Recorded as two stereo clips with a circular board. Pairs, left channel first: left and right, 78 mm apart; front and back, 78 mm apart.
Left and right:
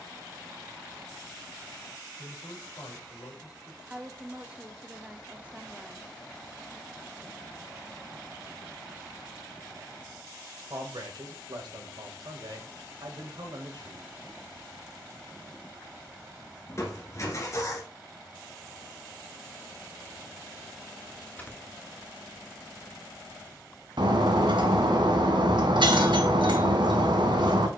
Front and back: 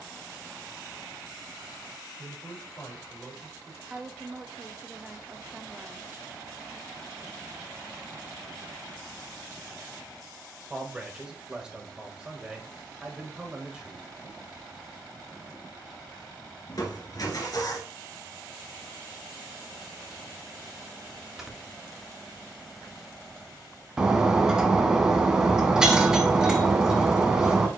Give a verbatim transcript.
I will promote you to the rank of samurai. Palm branches rest on Palm Sunday had been hung on the tree.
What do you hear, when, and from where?
2.2 s a man speaking: 65° left, 3 m
3.9 s a woman speaking: 130° right, 0.7 m
10.7 s a man speaking: 100° right, 1.9 m
16.7 s crushing: 40° left, 1.7 m
21.4 s snoring: 105° left, 1.4 m
24.0 s breaking glass: 100° right, 1.1 m